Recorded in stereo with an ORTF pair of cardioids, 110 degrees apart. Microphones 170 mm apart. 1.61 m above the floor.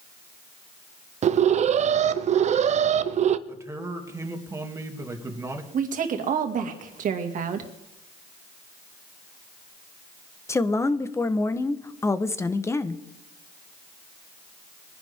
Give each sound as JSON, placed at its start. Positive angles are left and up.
{"t": 1.2, "sound": "an alarm", "azimuth_deg": -45, "distance_m": 0.7}
{"t": 3.5, "sound": "a man speaking", "azimuth_deg": -20, "distance_m": 2.5}
{"t": 5.7, "sound": "a woman speaking", "azimuth_deg": -50, "distance_m": 2.5}
{"t": 10.5, "sound": "a woman speaking", "azimuth_deg": 15, "distance_m": 1.1}